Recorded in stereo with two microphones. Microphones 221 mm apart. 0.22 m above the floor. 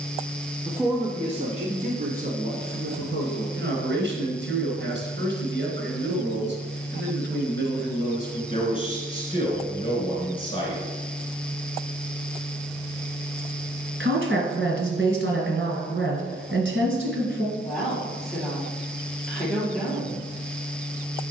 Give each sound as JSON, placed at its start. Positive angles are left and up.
{"t": 0.7, "sound": "a man speaking", "side_deg": -15, "distance_m": 1.6}
{"t": 3.6, "sound": "a man speaking", "side_deg": -55, "distance_m": 3.0}
{"t": 8.5, "sound": "a man speaking", "side_deg": 25, "distance_m": 2.0}
{"t": 14.0, "sound": "a woman speaking", "side_deg": -65, "distance_m": 2.5}
{"t": 17.6, "sound": "a woman speaking", "side_deg": 0, "distance_m": 3.5}